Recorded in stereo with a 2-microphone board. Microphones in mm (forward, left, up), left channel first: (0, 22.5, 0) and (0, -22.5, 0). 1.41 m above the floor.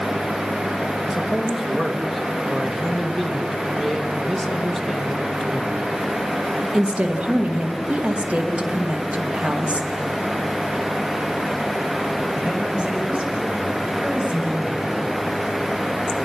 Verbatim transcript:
Suppose words for a human being to create a misunderstanding between them. Instead of harming him, he asked David to come back to the palace.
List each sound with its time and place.
1.1 s a man speaking: centre (ahead or behind), 1.8 m
6.7 s a woman speaking: 30° right (ahead or behind), 1.7 m
12.4 s a man speaking: 20° right (ahead or behind), 7 m